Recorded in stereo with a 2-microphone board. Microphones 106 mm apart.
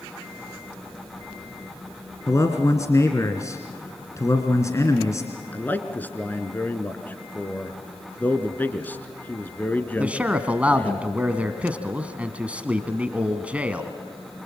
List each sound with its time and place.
2.3 s a man speaking: 30° left (ahead or behind), 1.9 m
5.5 s a man speaking: 20° left (ahead or behind), 1.9 m
10.0 s a man speaking: 15° right (ahead or behind), 1.3 m